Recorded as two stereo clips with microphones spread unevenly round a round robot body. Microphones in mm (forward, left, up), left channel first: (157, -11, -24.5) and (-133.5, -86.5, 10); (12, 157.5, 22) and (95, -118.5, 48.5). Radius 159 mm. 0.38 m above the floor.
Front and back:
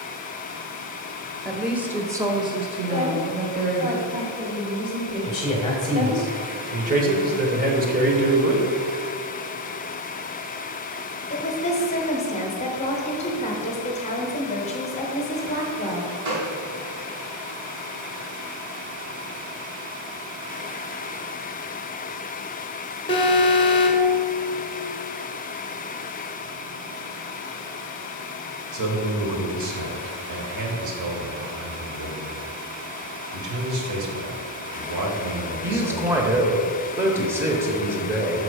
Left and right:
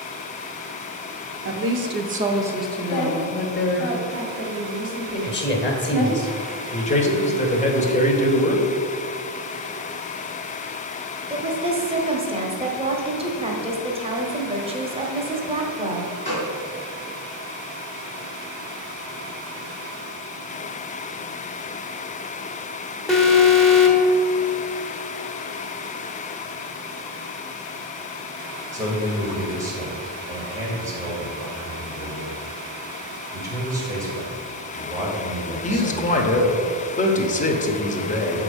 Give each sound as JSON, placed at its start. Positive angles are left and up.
{"t": 1.4, "sound": "a woman speaking", "azimuth_deg": -70, "distance_m": 1.0}
{"t": 2.9, "sound": "a woman speaking", "azimuth_deg": 125, "distance_m": 1.6}
{"t": 5.3, "sound": "a man speaking", "azimuth_deg": 80, "distance_m": 1.7}
{"t": 6.7, "sound": "a man speaking", "azimuth_deg": 140, "distance_m": 1.0}
{"t": 11.3, "sound": "a woman speaking", "azimuth_deg": -10, "distance_m": 1.1}
{"t": 16.2, "sound": "a gunshot", "azimuth_deg": 175, "distance_m": 2.5}
{"t": 23.1, "sound": "an alarm", "azimuth_deg": 35, "distance_m": 1.1}
{"t": 28.7, "sound": "a man speaking", "azimuth_deg": -155, "distance_m": 1.7}
{"t": 35.6, "sound": "a man speaking", "azimuth_deg": 105, "distance_m": 0.9}